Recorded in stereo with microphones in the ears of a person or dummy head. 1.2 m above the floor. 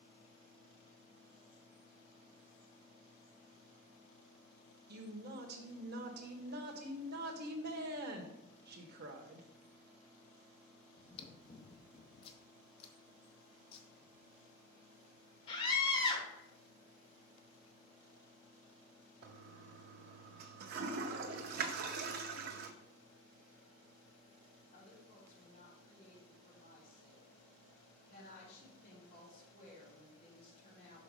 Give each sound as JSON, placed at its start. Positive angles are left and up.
{"t": 4.9, "sound": "a woman speaking", "side_deg": -60, "distance_m": 1.1}
{"t": 11.0, "sound": "chewing", "side_deg": 40, "distance_m": 0.9}
{"t": 15.5, "sound": "a scream", "side_deg": 35, "distance_m": 3.5}
{"t": 19.2, "sound": "a toilet flushing", "side_deg": -60, "distance_m": 0.7}
{"t": 24.7, "sound": "a woman speaking", "side_deg": 45, "distance_m": 3.5}